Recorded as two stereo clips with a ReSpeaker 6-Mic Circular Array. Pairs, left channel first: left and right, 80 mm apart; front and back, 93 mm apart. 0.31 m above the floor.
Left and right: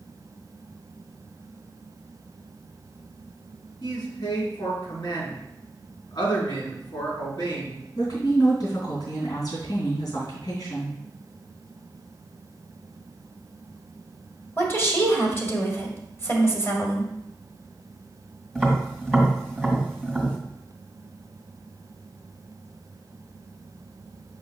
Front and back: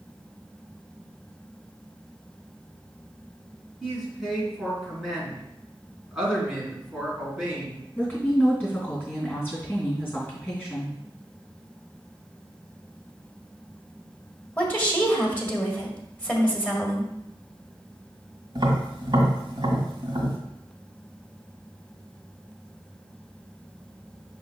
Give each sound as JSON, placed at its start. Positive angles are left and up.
{"t": 3.8, "sound": "a man speaking", "azimuth_deg": 95, "distance_m": 2.5}
{"t": 8.0, "sound": "a woman speaking", "azimuth_deg": 70, "distance_m": 3.0}
{"t": 14.6, "sound": "a woman speaking", "azimuth_deg": 65, "distance_m": 1.7}
{"t": 18.6, "sound": "tapping", "azimuth_deg": 175, "distance_m": 2.0}